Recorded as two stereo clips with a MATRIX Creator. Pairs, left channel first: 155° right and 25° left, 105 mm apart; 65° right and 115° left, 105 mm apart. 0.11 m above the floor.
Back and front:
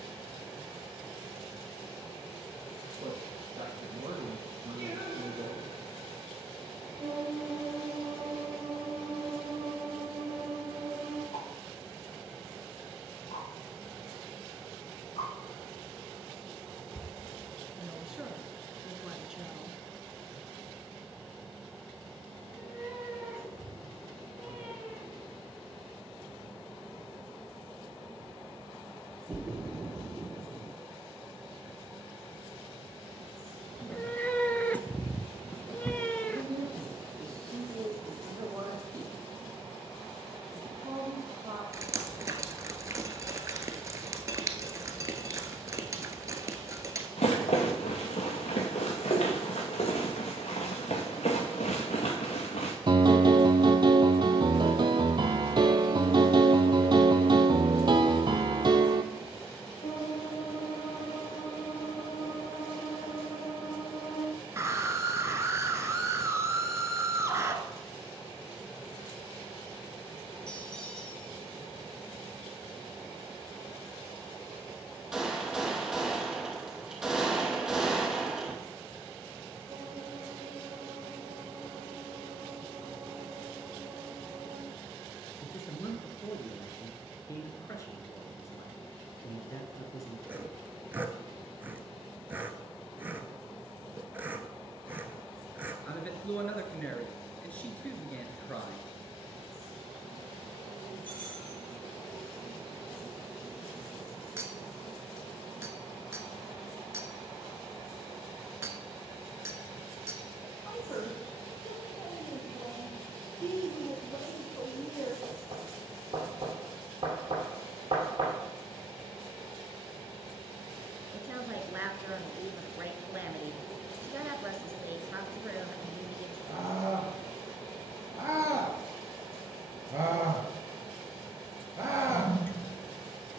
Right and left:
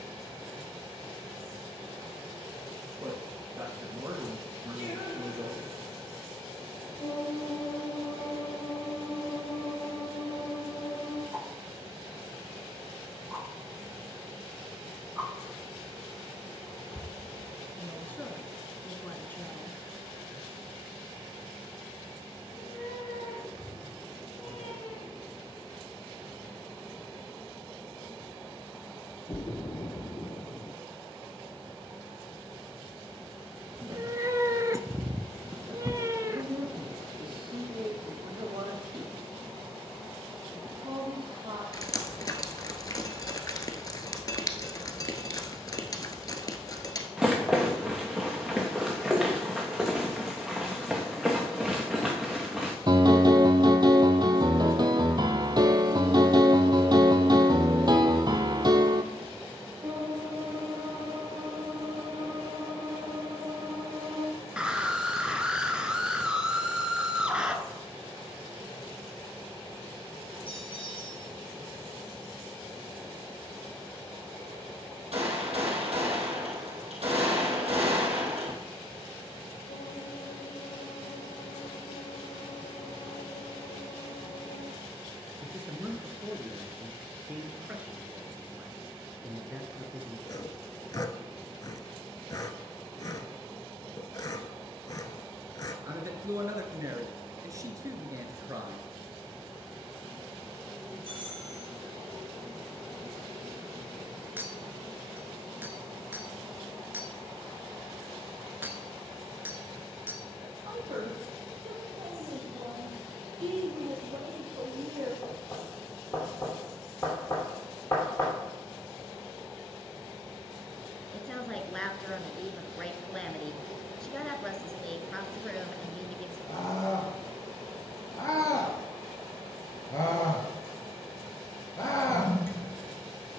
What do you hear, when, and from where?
3.0 s a man speaking: 60° left, 3 m
4.8 s singing: 30° right, 3 m
7.0 s a violin: 55° right, 2 m
11.3 s a whoosh: 170° right, 2.5 m
17.8 s a woman speaking: 45° right, 1.2 m
22.4 s a cat meowing: 55° right, 6 m
29.3 s a splash: 45° right, 1.1 m
33.8 s a cat meowing: 140° left, 0.6 m
36.2 s a man speaking: 80° left, 3 m
41.7 s dripping: 25° right, 1.0 m
47.2 s a rattle: 160° right, 2.5 m
52.9 s a piano: 65° left, 0.6 m
59.8 s a violin: 165° left, 2.5 m
64.6 s a scream: 40° left, 1.2 m
70.5 s a bell: 75° right, 2.5 m
75.1 s a gunshot: 110° left, 2.5 m
79.7 s a violin: 60° right, 2.5 m
85.4 s a man speaking: 175° left, 1.3 m
90.3 s sawing: 40° right, 0.8 m
95.8 s a man speaking: 135° left, 1.5 m
101.0 s a doorbell: 130° left, 4 m
104.4 s a clink: 60° left, 1.0 m
110.4 s a woman speaking: 135° left, 3 m
115.2 s knocking: 5° right, 3 m
121.1 s a woman speaking: 5° left, 1.1 m
126.5 s a scream: 25° right, 2.5 m
132.0 s a toilet flushing: 110° right, 1.4 m